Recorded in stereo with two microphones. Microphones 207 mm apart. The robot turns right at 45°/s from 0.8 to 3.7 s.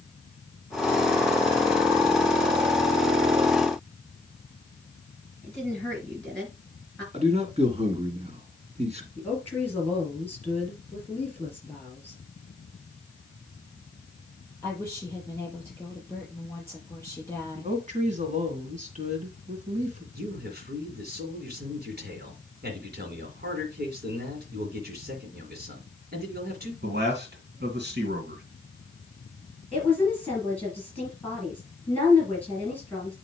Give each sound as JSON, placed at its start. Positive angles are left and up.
{"t": 5.4, "sound": "a woman speaking", "side_deg": 5, "distance_m": 4.0}
{"t": 7.1, "sound": "a man speaking", "side_deg": -30, "distance_m": 1.9}
{"t": 9.2, "sound": "a woman speaking", "side_deg": 10, "distance_m": 3.5}
{"t": 14.6, "sound": "a woman speaking", "side_deg": 10, "distance_m": 6.0}
{"t": 17.6, "sound": "a woman speaking", "side_deg": -35, "distance_m": 1.9}
{"t": 20.1, "sound": "a man speaking", "side_deg": -50, "distance_m": 2.0}
{"t": 26.8, "sound": "a man speaking", "side_deg": -55, "distance_m": 2.5}
{"t": 29.7, "sound": "a woman speaking", "side_deg": 5, "distance_m": 4.0}